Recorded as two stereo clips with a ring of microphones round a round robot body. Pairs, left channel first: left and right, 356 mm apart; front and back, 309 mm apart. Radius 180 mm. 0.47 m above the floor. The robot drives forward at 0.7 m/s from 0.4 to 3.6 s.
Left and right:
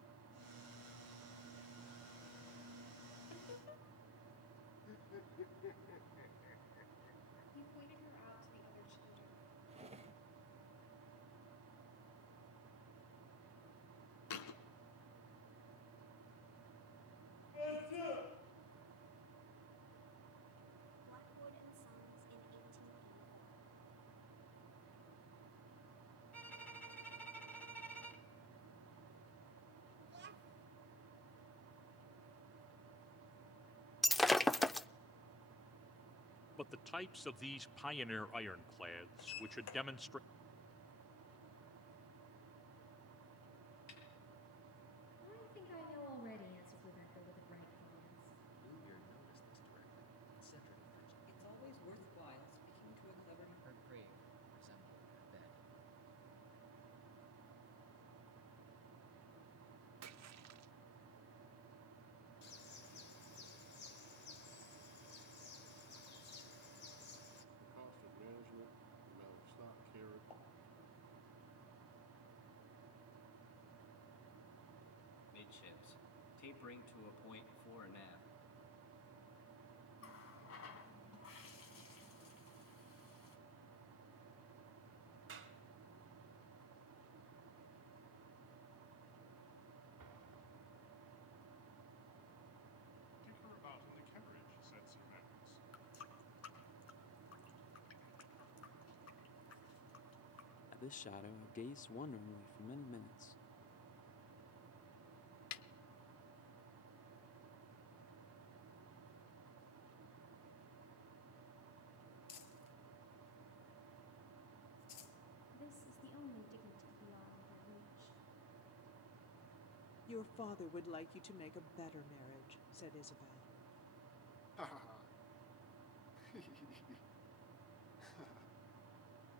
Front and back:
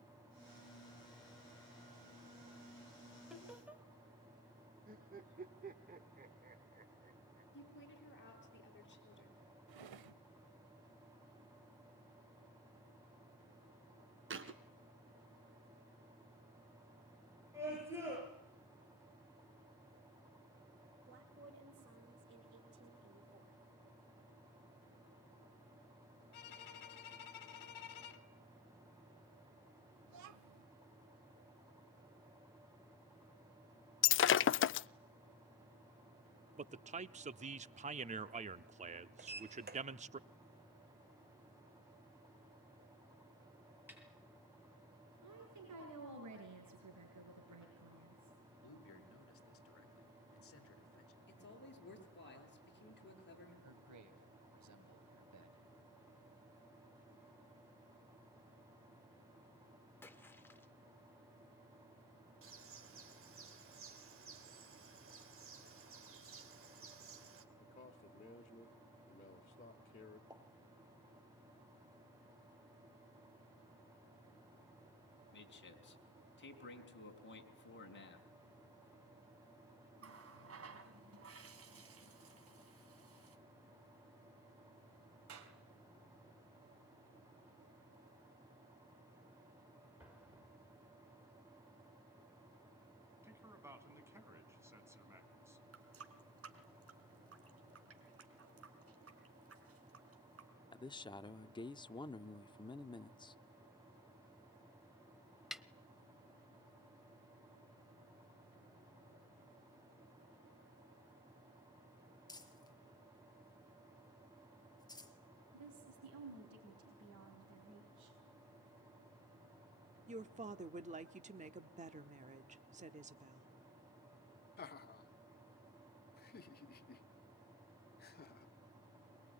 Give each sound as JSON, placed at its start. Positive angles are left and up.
{"t": 3.3, "sound": "laughter", "azimuth_deg": 90, "distance_m": 3.0}
{"t": 4.8, "sound": "laughter", "azimuth_deg": 130, "distance_m": 1.8}
{"t": 7.5, "sound": "a woman speaking", "azimuth_deg": 50, "distance_m": 9.5}
{"t": 9.7, "sound": "a drawer", "azimuth_deg": -165, "distance_m": 0.8}
{"t": 14.3, "sound": "a thud", "azimuth_deg": 130, "distance_m": 2.0}
{"t": 17.5, "sound": "a scream", "azimuth_deg": 100, "distance_m": 9.5}
{"t": 21.1, "sound": "a woman speaking", "azimuth_deg": -125, "distance_m": 3.0}
{"t": 26.3, "sound": "a violin", "azimuth_deg": 5, "distance_m": 2.0}
{"t": 30.1, "sound": "a child speaking", "azimuth_deg": -150, "distance_m": 1.4}
{"t": 34.0, "sound": "breaking glass", "azimuth_deg": 0, "distance_m": 0.5}
{"t": 36.6, "sound": "a man speaking", "azimuth_deg": 180, "distance_m": 0.7}
{"t": 39.2, "sound": "a sliding door", "azimuth_deg": 125, "distance_m": 1.8}
{"t": 43.9, "sound": "a snare drum", "azimuth_deg": 95, "distance_m": 8.5}
{"t": 45.2, "sound": "a woman speaking", "azimuth_deg": 155, "distance_m": 6.0}
{"t": 48.6, "sound": "a man speaking", "azimuth_deg": 40, "distance_m": 5.5}
{"t": 51.3, "sound": "a man speaking", "azimuth_deg": 55, "distance_m": 8.5}
{"t": 53.6, "sound": "a man speaking", "azimuth_deg": -145, "distance_m": 2.5}
{"t": 60.0, "sound": "a splash", "azimuth_deg": -80, "distance_m": 0.8}
{"t": 62.4, "sound": "a bird", "azimuth_deg": 145, "distance_m": 2.5}
{"t": 67.6, "sound": "a man speaking", "azimuth_deg": -65, "distance_m": 1.4}
{"t": 70.3, "sound": "a pop", "azimuth_deg": 105, "distance_m": 4.0}
{"t": 75.3, "sound": "a man speaking", "azimuth_deg": 50, "distance_m": 5.0}
{"t": 80.0, "sound": "a running tap", "azimuth_deg": 140, "distance_m": 3.0}
{"t": 85.3, "sound": "a clap", "azimuth_deg": -145, "distance_m": 3.0}
{"t": 90.0, "sound": "an explosion", "azimuth_deg": -95, "distance_m": 2.0}
{"t": 93.2, "sound": "a man speaking", "azimuth_deg": 100, "distance_m": 4.0}
{"t": 95.7, "sound": "a running tap", "azimuth_deg": 140, "distance_m": 3.5}
{"t": 100.7, "sound": "a man speaking", "azimuth_deg": 55, "distance_m": 0.8}
{"t": 105.5, "sound": "a snare drum", "azimuth_deg": 90, "distance_m": 1.1}
{"t": 112.3, "sound": "crumpling", "azimuth_deg": 75, "distance_m": 3.0}
{"t": 115.5, "sound": "a woman speaking", "azimuth_deg": 160, "distance_m": 4.5}
{"t": 120.1, "sound": "a woman speaking", "azimuth_deg": 145, "distance_m": 1.0}
{"t": 124.6, "sound": "laughter", "azimuth_deg": 0, "distance_m": 1.0}